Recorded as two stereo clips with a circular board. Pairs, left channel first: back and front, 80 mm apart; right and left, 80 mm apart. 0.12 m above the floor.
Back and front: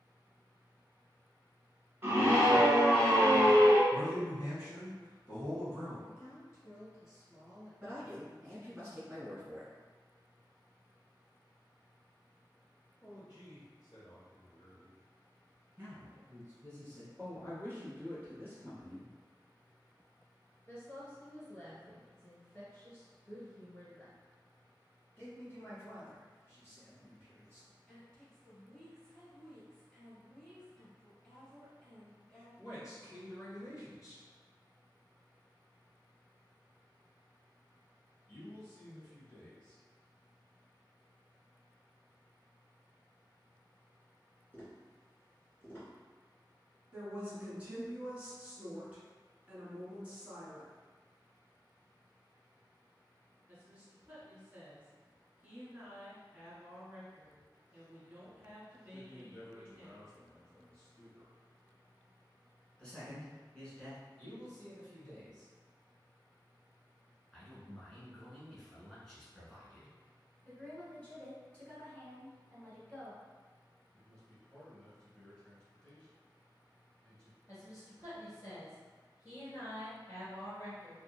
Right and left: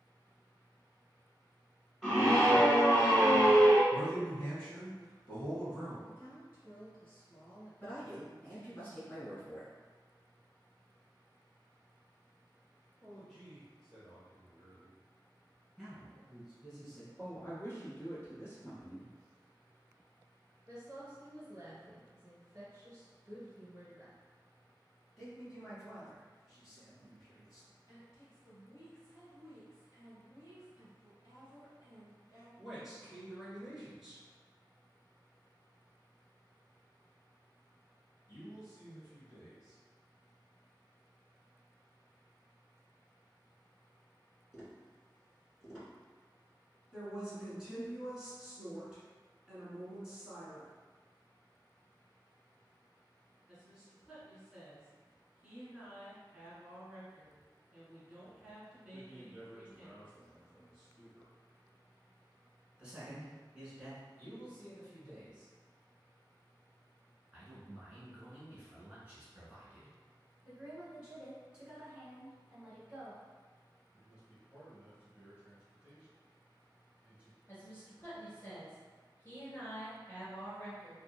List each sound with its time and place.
2.0 s a scream: 20° right, 1.1 m; by 3.8 s 125° right, 1.5 m
3.9 s a man speaking: 160° right, 1.9 m
6.0 s a woman speaking: 145° left, 1.6 m
7.8 s a man speaking: 55° right, 1.5 m
13.0 s a man speaking: 175° left, 1.6 m
15.8 s a man speaking: 5° left, 1.7 m
17.2 s a man speaking: 130° right, 1.4 m
20.7 s a woman speaking: 125° left, 1.7 m
25.2 s a man speaking: straight behind, 1.7 m
27.9 s a woman speaking: 100° right, 1.8 m
32.6 s a man speaking: 175° left, 1.5 m
38.3 s a man speaking: 115° right, 1.9 m
44.5 s tapping: straight behind, 1.8 m
46.9 s a woman speaking: 30° left, 1.0 m
53.5 s a woman speaking: 30° left, 1.1 m
58.9 s a man speaking: 150° left, 1.6 m
62.8 s a man speaking: 135° left, 1.1 m
64.2 s a man speaking: 140° left, 1.9 m
67.3 s a man speaking: 105° left, 1.1 m
70.4 s a woman speaking: 145° left, 1.1 m
73.9 s a man speaking: 125° left, 1.0 m
77.5 s a woman speaking: 145° right, 1.7 m